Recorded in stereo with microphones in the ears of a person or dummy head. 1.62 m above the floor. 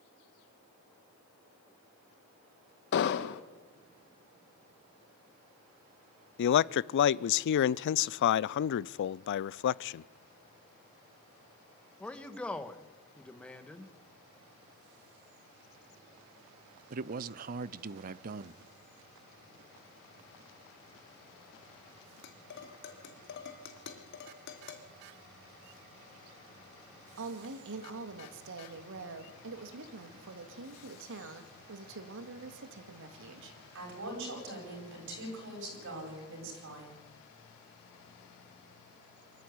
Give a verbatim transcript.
The electric light was here intensified a hundredfold by reflection. "Where are you going?" he demanded. But it wasn't hard to do what I've done. On went in all the next day they rode, and it was midnight before they came to the town where the two wanderers had taken refuge. And one chopped onion and two cloves of garlic mince fine.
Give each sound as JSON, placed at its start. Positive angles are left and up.
{"t": 2.9, "sound": "an explosion", "side_deg": 60, "distance_m": 1.2}
{"t": 6.4, "sound": "a man speaking", "side_deg": 65, "distance_m": 0.5}
{"t": 12.0, "sound": "a man speaking", "side_deg": 5, "distance_m": 1.4}
{"t": 16.9, "sound": "a man speaking", "side_deg": -45, "distance_m": 0.7}
{"t": 22.2, "sound": "dishes clattering", "side_deg": 60, "distance_m": 2.5}
{"t": 27.2, "sound": "a woman speaking", "side_deg": -70, "distance_m": 2.0}
{"t": 33.8, "sound": "a woman speaking", "side_deg": -70, "distance_m": 9.0}